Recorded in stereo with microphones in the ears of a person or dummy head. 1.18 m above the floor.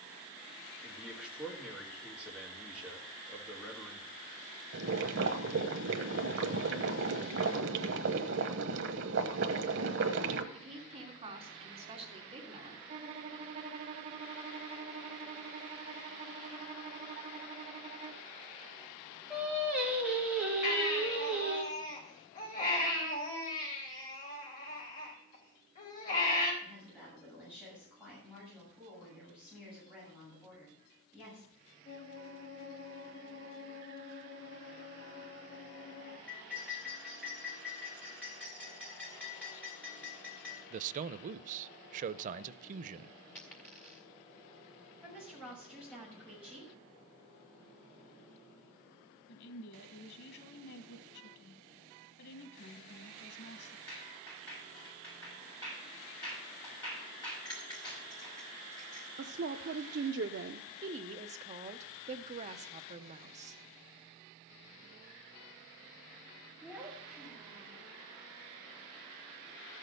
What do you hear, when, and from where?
0.8 s a man speaking: 5° left (ahead or behind), 2.5 m
4.7 s boiling: 60° right (ahead or behind), 1.2 m
10.5 s a woman speaking: 30° right (ahead or behind), 3.5 m
12.9 s a violin: 50° right (ahead or behind), 1.3 m
19.3 s singing: centre (ahead or behind), 2.5 m
20.6 s a baby crying: 40° left (ahead or behind), 4.5 m
26.6 s a woman speaking: 5° left (ahead or behind), 7.5 m
31.9 s a violin: 40° left (ahead or behind), 6 m
36.3 s cutlery clinking: 5° left (ahead or behind), 3 m
40.7 s a man speaking: 40° right (ahead or behind), 0.5 m
43.4 s a dropped coin: centre (ahead or behind), 0.6 m
45.0 s a woman speaking: 5° left (ahead or behind), 6 m
49.3 s a woman speaking: 60° left (ahead or behind), 1.2 m
53.9 s a clap: 15° left (ahead or behind), 7.5 m
57.5 s a bell: 15° left (ahead or behind), 5 m
59.2 s a woman speaking: 55° right (ahead or behind), 0.6 m
60.8 s a woman speaking: 35° right (ahead or behind), 0.8 m
66.6 s a child speaking: 5° right (ahead or behind), 2 m